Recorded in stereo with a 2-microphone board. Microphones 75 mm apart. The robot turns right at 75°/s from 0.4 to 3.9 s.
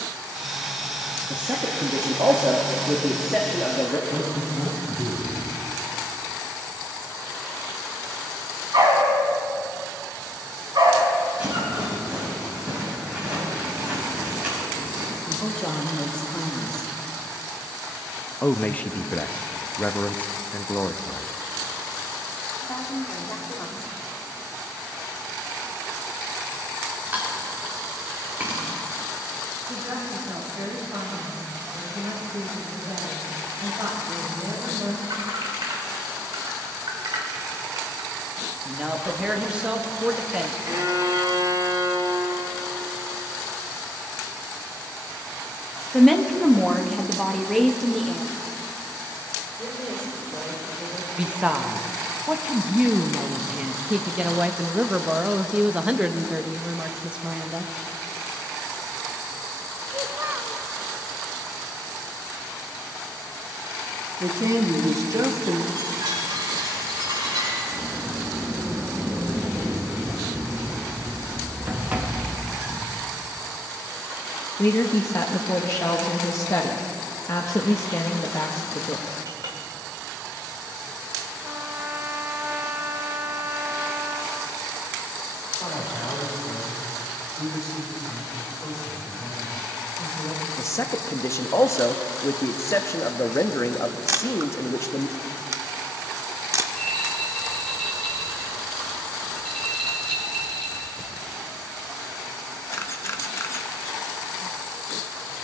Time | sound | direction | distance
1.3 | a man speaking | 155° right | 1.1 m
4.1 | a man speaking | 10° right (ahead or behind) | 6 m
8.7 | a dog barking | 85° right | 2.5 m
11.4 | a rattle | 20° right (ahead or behind) | 5.5 m
15.3 | a woman speaking | 15° left (ahead or behind) | 1.4 m
18.4 | a man speaking | 20° left (ahead or behind) | 0.5 m
22.6 | a woman speaking | 35° left (ahead or behind) | 1.9 m
27.1 | chewing | 30° right (ahead or behind) | 2 m
29.6 | a woman speaking | 45° right (ahead or behind) | 4.5 m
35.0 | keys jangling | 85° right | 1.8 m
38.6 | a man speaking | 15° right (ahead or behind) | 1.0 m
40.6 | a violin | 55° right (ahead or behind) | 1.7 m
45.9 | a woman speaking | centre (ahead or behind) | 1.0 m
49.6 | a woman speaking | 15° left (ahead or behind) | 3.5 m
51.2 | a woman speaking | 15° right (ahead or behind) | 0.7 m
53.9 | a woman speaking | 15° right (ahead or behind) | 0.6 m
59.9 | a child speaking | 30° right (ahead or behind) | 0.8 m
64.2 | a woman speaking | 50° right (ahead or behind) | 1.2 m
65.7 | a chime | 80° right | 5 m
67.7 | a sliding door | 20° right (ahead or behind) | 0.8 m
74.6 | a woman speaking | 40° left (ahead or behind) | 0.8 m
79.2 | a clink | 65° right (ahead or behind) | 1.7 m
81.4 | a trumpet | 30° right (ahead or behind) | 0.6 m
85.6 | a man speaking | 50° left (ahead or behind) | 3.5 m
90.6 | a man speaking | 40° left (ahead or behind) | 0.7 m
94.1 | a camera shutter | 40° right (ahead or behind) | 0.5 m
96.8 | a rattle | 15° left (ahead or behind) | 2.5 m
102.7 | a camera shutter | 40° left (ahead or behind) | 0.8 m